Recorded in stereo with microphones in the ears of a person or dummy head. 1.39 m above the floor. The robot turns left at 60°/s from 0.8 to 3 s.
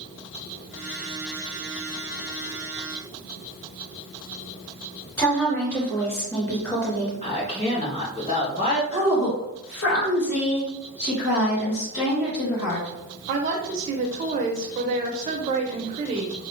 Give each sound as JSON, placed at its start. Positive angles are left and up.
{"t": 5.2, "sound": "a woman speaking", "side_deg": 15, "distance_m": 1.7}
{"t": 7.2, "sound": "a woman speaking", "side_deg": 40, "distance_m": 2.0}
{"t": 8.9, "sound": "a woman speaking", "side_deg": 75, "distance_m": 2.0}
{"t": 13.3, "sound": "a woman speaking", "side_deg": -35, "distance_m": 0.7}